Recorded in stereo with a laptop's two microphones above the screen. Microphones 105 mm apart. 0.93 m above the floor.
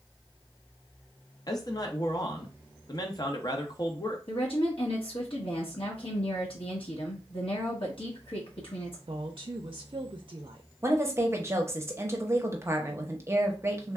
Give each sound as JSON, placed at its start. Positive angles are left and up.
{"t": 1.5, "sound": "a man speaking", "side_deg": 35, "distance_m": 0.7}
{"t": 4.3, "sound": "a woman speaking", "side_deg": 60, "distance_m": 1.3}
{"t": 9.1, "sound": "a woman speaking", "side_deg": -50, "distance_m": 0.5}
{"t": 10.8, "sound": "a woman speaking", "side_deg": -25, "distance_m": 0.7}